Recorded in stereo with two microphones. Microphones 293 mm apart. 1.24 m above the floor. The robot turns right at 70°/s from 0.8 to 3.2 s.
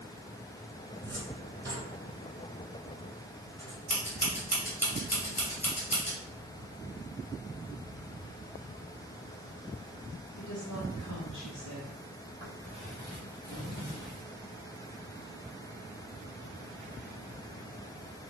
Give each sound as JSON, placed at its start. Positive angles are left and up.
{"t": 1.0, "sound": "a cupboard door", "side_deg": -70, "distance_m": 2.0}
{"t": 3.9, "sound": "scissors", "side_deg": 30, "distance_m": 2.0}
{"t": 10.4, "sound": "a woman speaking", "side_deg": 80, "distance_m": 0.9}
{"t": 12.4, "sound": "footsteps", "side_deg": 30, "distance_m": 2.0}